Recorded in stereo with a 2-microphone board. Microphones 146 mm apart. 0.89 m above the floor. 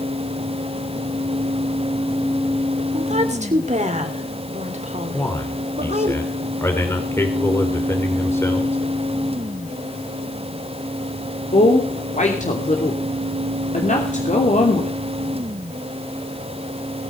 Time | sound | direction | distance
2.9 | a woman speaking | 50° right (ahead or behind) | 3 m
5.1 | a man speaking | 15° left (ahead or behind) | 3 m
11.5 | a woman speaking | 55° left (ahead or behind) | 3 m